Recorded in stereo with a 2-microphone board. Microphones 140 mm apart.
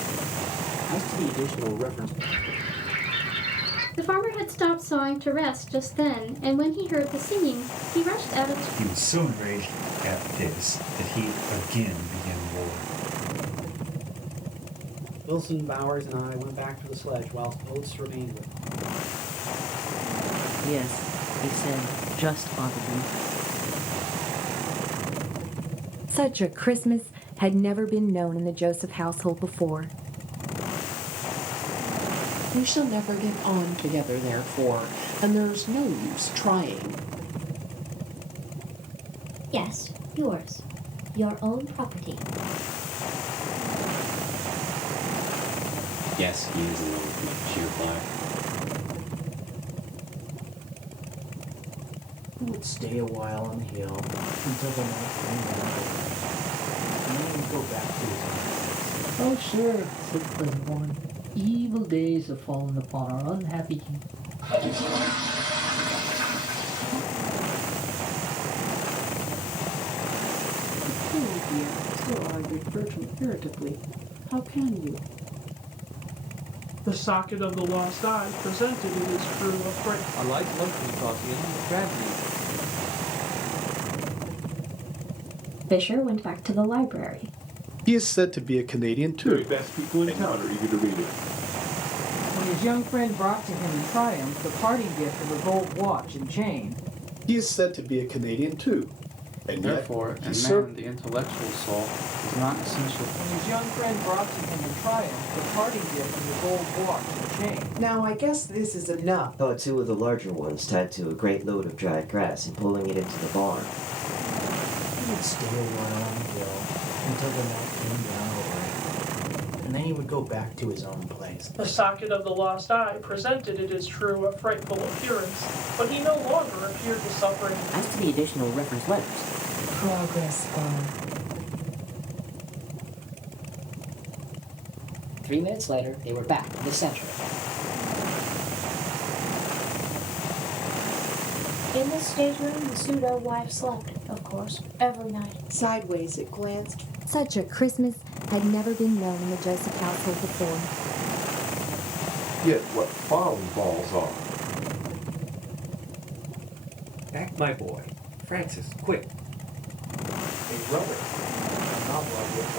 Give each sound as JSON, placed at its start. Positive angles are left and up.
{"t": 0.9, "sound": "a man speaking", "side_deg": -5, "distance_m": 3.0}
{"t": 2.2, "sound": "a bird", "side_deg": -45, "distance_m": 1.6}
{"t": 4.0, "sound": "a woman speaking", "side_deg": 15, "distance_m": 3.5}
{"t": 8.8, "sound": "a man speaking", "side_deg": -85, "distance_m": 1.3}
{"t": 15.3, "sound": "a man speaking", "side_deg": -70, "distance_m": 1.4}
{"t": 20.6, "sound": "a woman speaking", "side_deg": 5, "distance_m": 0.7}
{"t": 26.1, "sound": "a woman speaking", "side_deg": -10, "distance_m": 0.6}
{"t": 32.5, "sound": "a woman speaking", "side_deg": -70, "distance_m": 1.0}
{"t": 39.5, "sound": "a woman speaking", "side_deg": -50, "distance_m": 1.6}
{"t": 46.2, "sound": "a man speaking", "side_deg": -55, "distance_m": 1.1}
{"t": 52.4, "sound": "a man speaking", "side_deg": -20, "distance_m": 2.5}
{"t": 59.2, "sound": "a man speaking", "side_deg": -10, "distance_m": 1.8}
{"t": 64.4, "sound": "a toilet flushing", "side_deg": -30, "distance_m": 1.4}
{"t": 70.9, "sound": "a woman speaking", "side_deg": 15, "distance_m": 3.0}
{"t": 76.9, "sound": "a woman speaking", "side_deg": 25, "distance_m": 2.0}
{"t": 80.2, "sound": "a man speaking", "side_deg": -30, "distance_m": 1.3}
{"t": 85.7, "sound": "a woman speaking", "side_deg": -10, "distance_m": 1.8}
{"t": 87.9, "sound": "a man speaking", "side_deg": 5, "distance_m": 0.6}
{"t": 89.3, "sound": "a man speaking", "side_deg": -25, "distance_m": 1.0}
{"t": 92.3, "sound": "a woman speaking", "side_deg": 15, "distance_m": 0.9}
{"t": 97.3, "sound": "a man speaking", "side_deg": 25, "distance_m": 1.5}
{"t": 99.6, "sound": "a man speaking", "side_deg": 5, "distance_m": 1.5}
{"t": 103.2, "sound": "a woman speaking", "side_deg": -15, "distance_m": 3.0}
{"t": 107.8, "sound": "a woman speaking", "side_deg": -40, "distance_m": 1.9}
{"t": 109.4, "sound": "a man speaking", "side_deg": 30, "distance_m": 1.3}
{"t": 115.0, "sound": "a man speaking", "side_deg": 25, "distance_m": 1.4}
{"t": 121.6, "sound": "a woman speaking", "side_deg": -15, "distance_m": 3.5}
{"t": 127.7, "sound": "a man speaking", "side_deg": 15, "distance_m": 0.9}
{"t": 129.7, "sound": "a woman speaking", "side_deg": -20, "distance_m": 4.0}
{"t": 135.2, "sound": "a man speaking", "side_deg": -55, "distance_m": 1.3}
{"t": 141.7, "sound": "a woman speaking", "side_deg": 10, "distance_m": 3.5}
{"t": 145.5, "sound": "a woman speaking", "side_deg": 50, "distance_m": 0.8}
{"t": 147.1, "sound": "a woman speaking", "side_deg": 25, "distance_m": 0.6}
{"t": 152.4, "sound": "a man speaking", "side_deg": 20, "distance_m": 2.5}
{"t": 157.1, "sound": "a man speaking", "side_deg": -75, "distance_m": 1.1}
{"t": 160.5, "sound": "a man speaking", "side_deg": -15, "distance_m": 3.0}